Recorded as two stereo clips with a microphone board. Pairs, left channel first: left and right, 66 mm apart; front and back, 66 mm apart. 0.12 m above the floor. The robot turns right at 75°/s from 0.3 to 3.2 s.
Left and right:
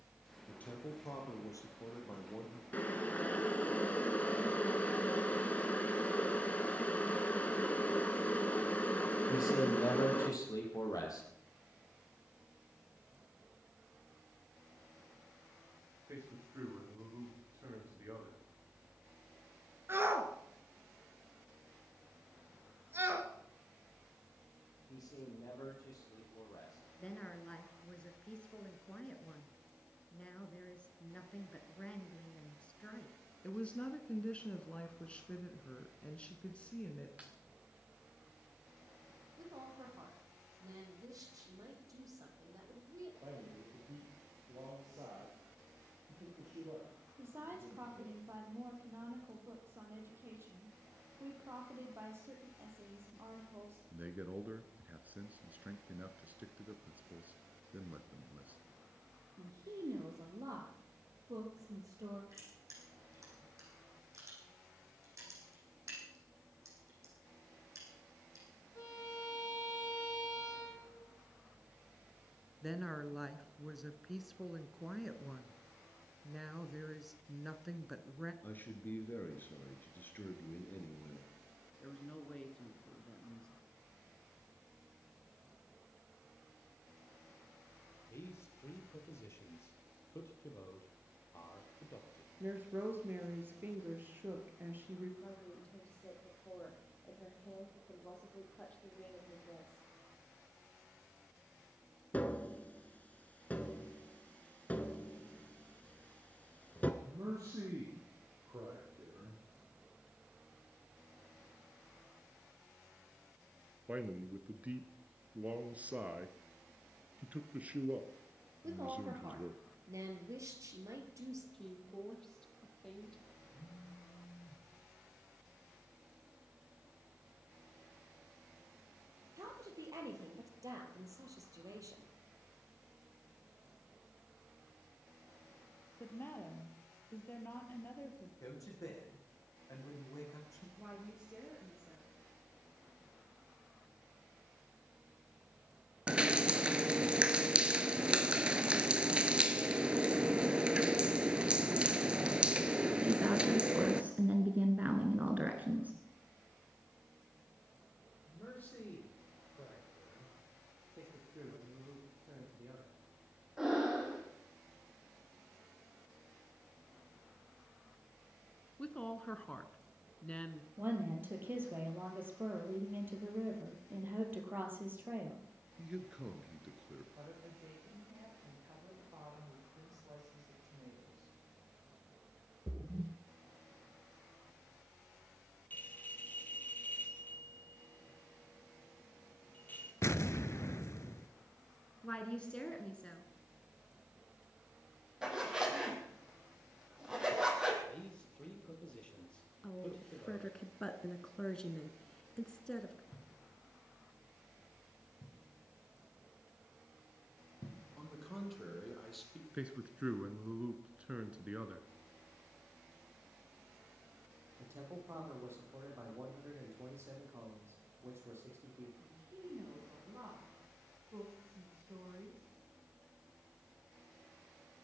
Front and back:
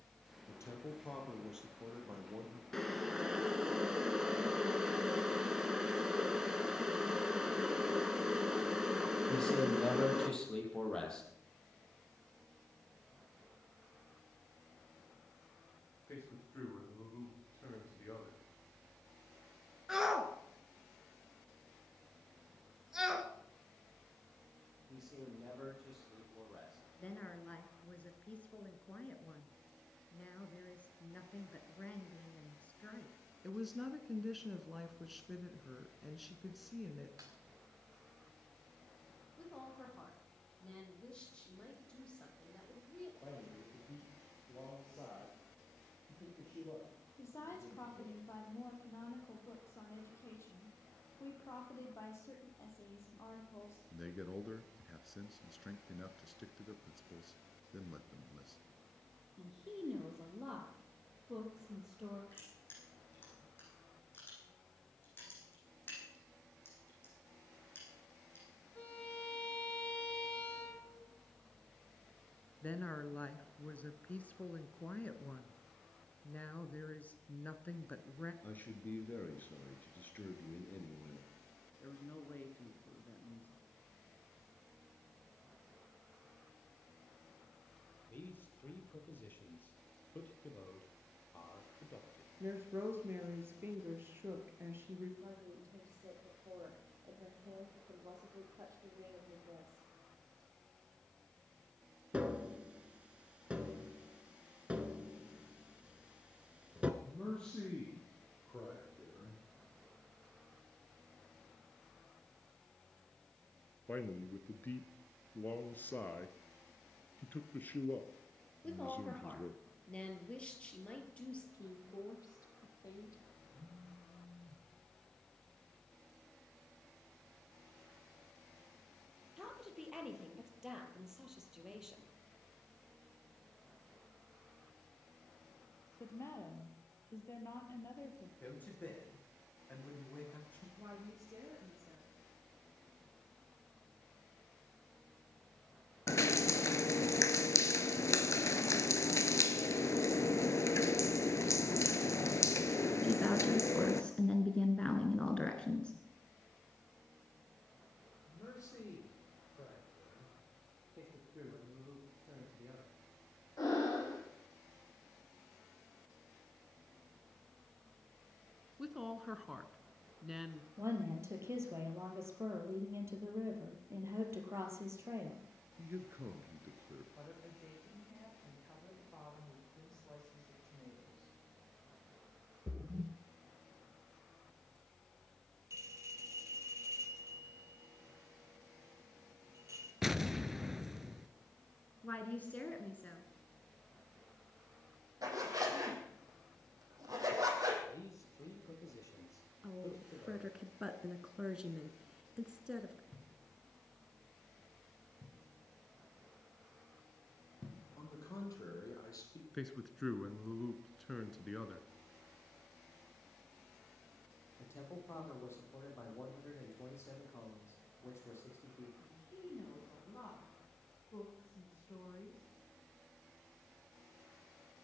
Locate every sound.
0.5 s a man speaking: 15° left, 2.5 m; by 2.6 s straight behind, 2.5 m
2.7 s boiling: 75° left, 1.6 m; by 10.3 s 110° left, 1.6 m
9.3 s a man speaking: 75° left, 5 m
16.1 s a man speaking: 55° right, 9 m
19.9 s a shout: 105° right, 1.6 m
24.9 s a man speaking: 95° left, 5 m
27.0 s a woman speaking: 35° left, 1.8 m
33.4 s a woman speaking: 95° left, 1.3 m
37.2 s a snare drum: 160° right, 3 m
39.4 s a woman speaking: 75° right, 5.5 m
43.2 s a man speaking: 75° right, 6 m
47.2 s a woman speaking: 45° right, 4 m
53.9 s a man speaking: 95° right, 1.3 m
59.4 s a woman speaking: 100° right, 3 m
62.3 s crushing: 55° right, 7 m
68.8 s a violin: 60° left, 6 m
72.6 s a woman speaking: 5° right, 1.1 m
78.4 s a man speaking: 45° left, 2.5 m
81.8 s a man speaking: 25° left, 1.6 m
88.1 s a man speaking: 50° left, 2.5 m
92.4 s a woman speaking: 140° right, 3 m
95.2 s a woman speaking: 155° left, 5 m
102.1 s tapping: 125° left, 1.1 m
107.0 s a man speaking: 75° right, 4.5 m
113.9 s a man speaking: 40° right, 1.3 m
118.6 s a woman speaking: 70° right, 3 m
121.5 s a woman speaking: 10° left, 4.5 m
123.5 s a phone buzzing: 80° left, 6 m
129.4 s a woman speaking: 100° right, 3.5 m
136.0 s a woman speaking: 35° left, 2.5 m
138.4 s a man speaking: 60° left, 6 m
140.8 s a woman speaking: 170° right, 3 m
146.1 s dripping: 20° right, 0.9 m
153.0 s a woman speaking: 60° right, 1.5 m
158.3 s a man speaking: 25° left, 5.5 m
160.9 s a man speaking: 125° right, 4.5 m
163.6 s breathing: 15° right, 6 m
168.8 s a woman speaking: 110° left, 1.2 m
170.8 s a woman speaking: 145° right, 3 m
175.8 s a man speaking: 165° right, 1.6 m
177.2 s a woman speaking: 80° right, 7.5 m
182.7 s a splash: 140° right, 0.6 m
185.7 s a bell: 145° left, 1.8 m
190.0 s an explosion: 95° left, 0.6 m
192.0 s a woman speaking: 35° left, 1.6 m
195.2 s a zipper: 170° right, 4 m
197.9 s a man speaking: 15° left, 4 m
199.6 s a woman speaking: 135° left, 1.2 m
203.1 s a thud: 75° left, 4 m
208.0 s a man speaking: straight ahead, 4 m
209.5 s a man speaking: 85° right, 1.1 m
214.6 s a man speaking: 45° right, 4.5 m
219.0 s a woman speaking: 45° right, 10 m